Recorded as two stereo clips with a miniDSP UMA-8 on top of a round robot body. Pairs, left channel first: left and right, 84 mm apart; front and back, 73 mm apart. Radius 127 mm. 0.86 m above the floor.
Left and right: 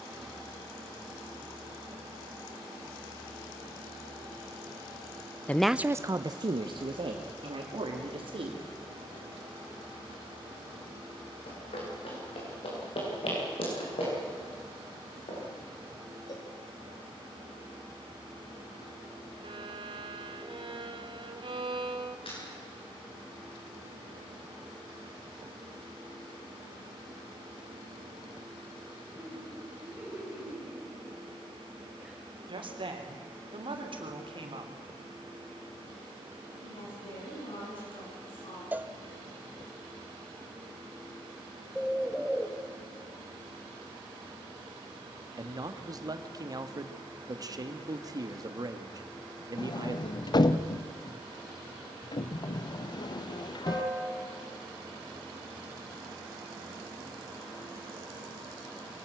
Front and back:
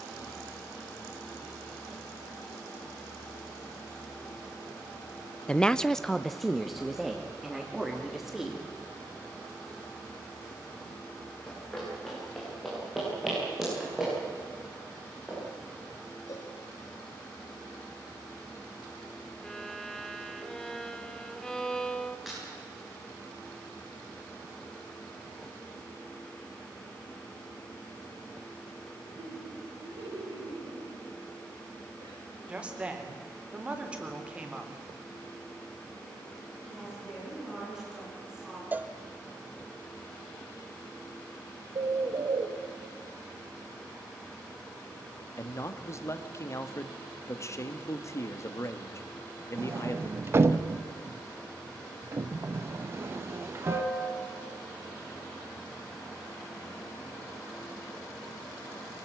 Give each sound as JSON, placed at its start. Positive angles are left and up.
{"t": 5.5, "sound": "a woman speaking", "azimuth_deg": 55, "distance_m": 0.8}
{"t": 11.5, "sound": "running footsteps", "azimuth_deg": 80, "distance_m": 7.0}
{"t": 16.3, "sound": "a cowbell", "azimuth_deg": 45, "distance_m": 3.5}
{"t": 19.4, "sound": "a violin", "azimuth_deg": -80, "distance_m": 1.5}
{"t": 22.3, "sound": "breaking glass", "azimuth_deg": 90, "distance_m": 8.5}
{"t": 29.2, "sound": "laughter", "azimuth_deg": -170, "distance_m": 6.0}
{"t": 32.5, "sound": "a woman speaking", "azimuth_deg": -105, "distance_m": 3.0}
{"t": 36.6, "sound": "a woman speaking", "azimuth_deg": 95, "distance_m": 9.5}
{"t": 38.7, "sound": "a cowbell", "azimuth_deg": -140, "distance_m": 1.1}
{"t": 41.8, "sound": "a bird", "azimuth_deg": 175, "distance_m": 1.9}
{"t": 45.4, "sound": "a man speaking", "azimuth_deg": -50, "distance_m": 1.7}
{"t": 49.6, "sound": "a sliding door", "azimuth_deg": 125, "distance_m": 0.8}
{"t": 53.6, "sound": "a piano", "azimuth_deg": 125, "distance_m": 9.5}